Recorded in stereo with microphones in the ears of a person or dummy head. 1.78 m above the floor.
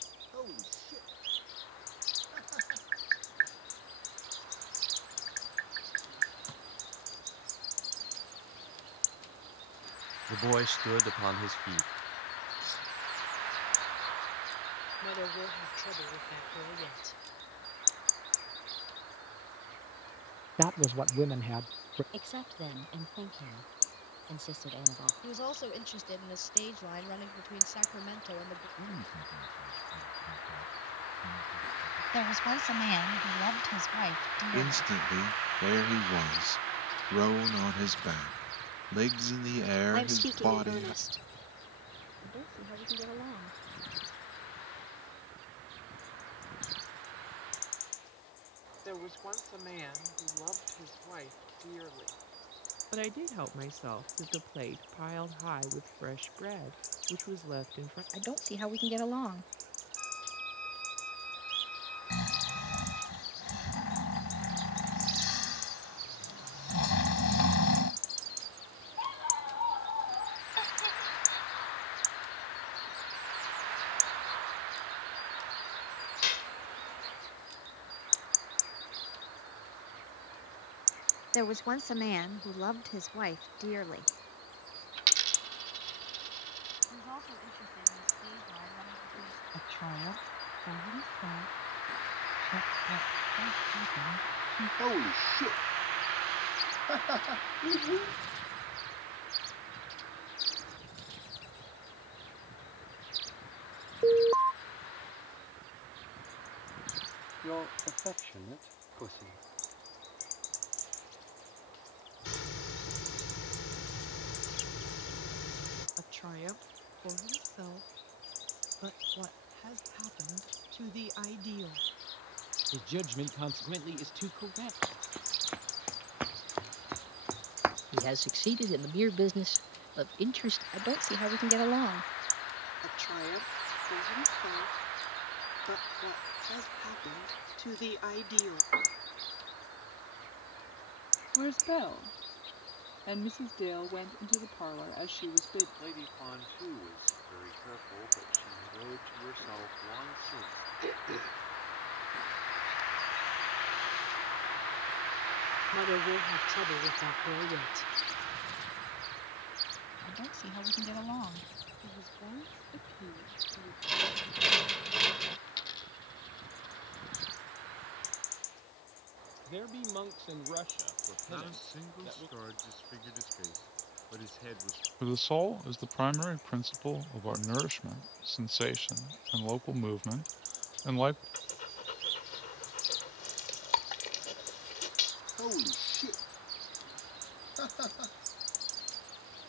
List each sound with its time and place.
0.3 s a man speaking: 65° right (ahead or behind)
2.4 s tapping: 50° right (ahead or behind)
6.5 s tapping: 10° right (ahead or behind)
10.3 s a man speaking: 65° right (ahead or behind)
12.6 s cutlery clinking: 10° left (ahead or behind)
15.0 s a woman speaking: 50° left (ahead or behind)
20.6 s a man speaking: 15° right (ahead or behind)
22.1 s a woman speaking: 30° right (ahead or behind)
25.2 s a woman speaking: 45° left (ahead or behind)
28.8 s a man speaking: 55° left (ahead or behind)
32.1 s a woman speaking: 40° left (ahead or behind)
34.5 s a man speaking: 80° right
39.9 s a woman speaking: 50° right (ahead or behind)
42.2 s a woman speaking: 55° right (ahead or behind)
48.9 s a woman speaking: 5° left (ahead or behind)
52.9 s a woman speaking: 40° right (ahead or behind)
58.1 s a woman speaking: 5° left (ahead or behind)
60.0 s a flute: centre (ahead or behind)
62.1 s snoring: 80° left
69.0 s a dog barking: 75° left (ahead or behind)
70.6 s a giggle: 15° left (ahead or behind)
76.2 s a clap: 50° left (ahead or behind)
81.3 s a woman speaking: 50° left (ahead or behind)
85.0 s a dropped coin: 50° right (ahead or behind)
86.9 s a woman speaking: 15° right (ahead or behind)
89.5 s a woman speaking: 30° left (ahead or behind)
94.8 s a man speaking: 15° right (ahead or behind)
97.6 s a child speaking: 35° left (ahead or behind)
104.0 s an alarm: 15° right (ahead or behind)
107.4 s a man speaking: 10° left (ahead or behind)
112.2 s a hiss: 70° left (ahead or behind)
116.0 s a woman speaking: 75° right (ahead or behind)
122.7 s a man speaking: 40° right (ahead or behind)
124.8 s running footsteps: 10° right (ahead or behind)
127.9 s a man speaking: 65° right (ahead or behind)
130.7 s a woman speaking: 45° right (ahead or behind)
132.8 s a woman speaking: 65° left (ahead or behind)
138.7 s a piano: 60° right (ahead or behind)
141.3 s a woman speaking: 30° left (ahead or behind)
145.8 s a man speaking: 10° left (ahead or behind)
150.8 s throat clearing: 55° right (ahead or behind)
155.7 s a woman speaking: 75° right (ahead or behind)
160.0 s a woman speaking: 30° left (ahead or behind)
161.8 s a woman speaking: 30° left (ahead or behind)
163.8 s a rattle: 5° right (ahead or behind)
165.5 s a dropped coin: 20° left (ahead or behind)
169.5 s a man speaking: 40° right (ahead or behind)
171.3 s a man speaking: centre (ahead or behind)
175.0 s a man speaking: 5° right (ahead or behind)
181.3 s breathing: 45° left (ahead or behind)
185.4 s a man speaking: 55° left (ahead or behind)